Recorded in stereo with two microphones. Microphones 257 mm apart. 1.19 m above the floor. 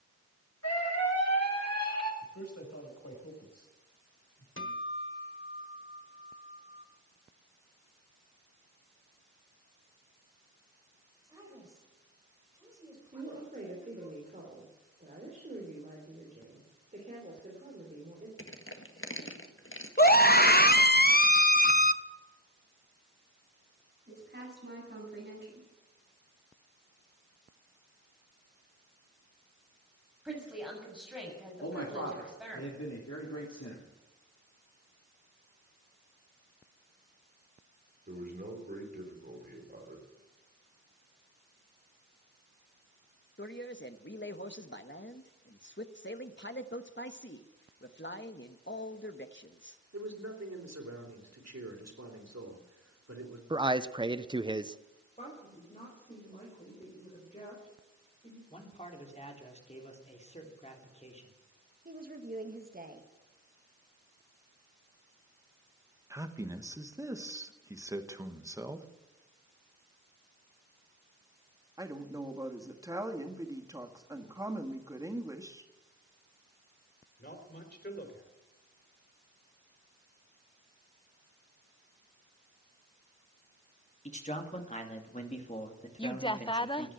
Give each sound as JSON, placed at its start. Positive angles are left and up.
{"t": 0.6, "sound": "a scream", "side_deg": 80, "distance_m": 4.5}
{"t": 2.2, "sound": "a man speaking", "side_deg": 70, "distance_m": 5.0}
{"t": 4.6, "sound": "a guitar", "side_deg": 50, "distance_m": 1.6}
{"t": 11.2, "sound": "a woman speaking", "side_deg": -15, "distance_m": 7.0}
{"t": 13.1, "sound": "a woman speaking", "side_deg": -30, "distance_m": 3.5}
{"t": 18.4, "sound": "crushing", "side_deg": 55, "distance_m": 1.4}
{"t": 20.0, "sound": "a scream", "side_deg": 35, "distance_m": 1.0}
{"t": 24.1, "sound": "a woman speaking", "side_deg": -40, "distance_m": 8.0}
{"t": 30.2, "sound": "a woman speaking", "side_deg": -5, "distance_m": 7.0}
{"t": 31.6, "sound": "a man speaking", "side_deg": 80, "distance_m": 3.0}
{"t": 38.1, "sound": "a man speaking", "side_deg": -35, "distance_m": 4.5}
{"t": 43.4, "sound": "a man speaking", "side_deg": 45, "distance_m": 1.1}
{"t": 49.9, "sound": "a man speaking", "side_deg": -75, "distance_m": 3.0}
{"t": 53.5, "sound": "a man speaking", "side_deg": -20, "distance_m": 0.6}
{"t": 55.2, "sound": "a woman speaking", "side_deg": 30, "distance_m": 5.0}
{"t": 58.5, "sound": "a man speaking", "side_deg": 25, "distance_m": 3.0}
{"t": 61.9, "sound": "a woman speaking", "side_deg": -35, "distance_m": 1.8}
{"t": 66.1, "sound": "a man speaking", "side_deg": -10, "distance_m": 1.3}
{"t": 71.8, "sound": "a woman speaking", "side_deg": -15, "distance_m": 1.7}
{"t": 77.2, "sound": "a man speaking", "side_deg": 40, "distance_m": 3.0}
{"t": 84.0, "sound": "a man speaking", "side_deg": 30, "distance_m": 2.5}
{"t": 86.0, "sound": "a woman speaking", "side_deg": 20, "distance_m": 0.6}